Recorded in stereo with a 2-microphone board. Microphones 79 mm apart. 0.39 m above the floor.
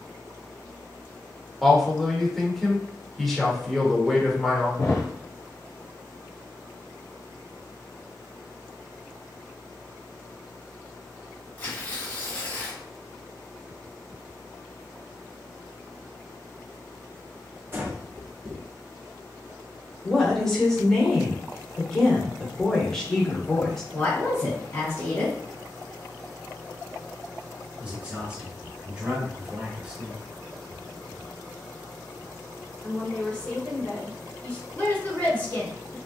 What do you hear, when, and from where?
1.6 s a man speaking: centre (ahead or behind), 0.8 m
4.8 s a thud: 50° left (ahead or behind), 0.6 m
11.6 s tearing paper: 25° left (ahead or behind), 1.6 m
17.7 s breathing: 30° right (ahead or behind), 0.7 m
20.0 s a woman speaking: 5° left (ahead or behind), 0.9 m
23.9 s a woman speaking: 30° left (ahead or behind), 1.0 m
27.8 s a man speaking: 15° right (ahead or behind), 1.0 m
32.8 s a woman speaking: 20° left (ahead or behind), 1.3 m
34.8 s a woman speaking: 25° left (ahead or behind), 1.1 m